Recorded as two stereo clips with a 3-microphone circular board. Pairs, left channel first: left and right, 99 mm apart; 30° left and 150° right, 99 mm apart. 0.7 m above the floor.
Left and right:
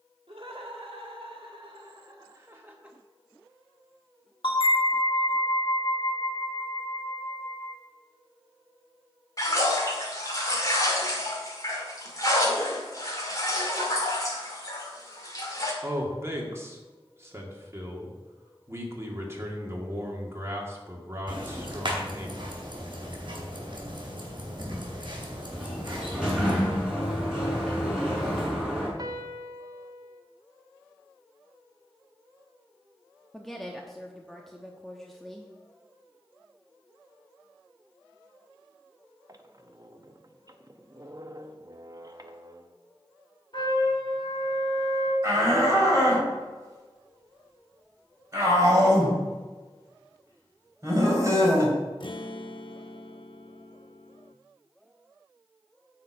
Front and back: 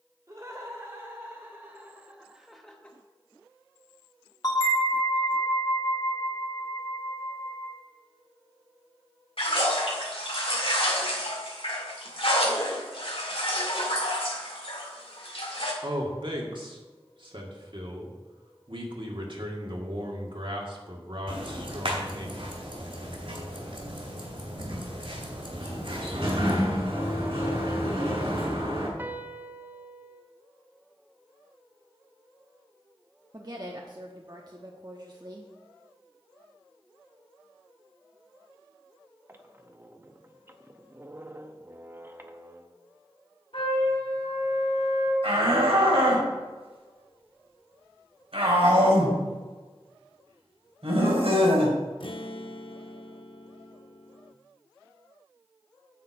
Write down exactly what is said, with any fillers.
"Oh, thanks," said Phil, weakly returning the warm grasp of Rod's strong hand. "Forget it," observed the barkeeper cautiously.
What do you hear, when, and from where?
0.3 s laughter: 105° right, 1.8 m; by 3.0 s 15° right, 0.8 m
4.4 s a bell: 75° left, 1.7 m
9.4 s a splash: 40° left, 1.9 m
15.8 s a man speaking: 150° right, 1.9 m
21.3 s ticking: 125° right, 2.5 m
25.5 s a sliding door: 170° right, 5 m
29.0 s a piano: 95° right, 0.7 m
33.3 s a woman speaking: 175° left, 0.9 m
39.3 s a squeak: 100° right, 0.6 m
43.5 s a trumpet: 55° left, 4 m
45.2 s a shout: 150° right, 4.5 m
52.0 s a guitar: 55° left, 0.6 m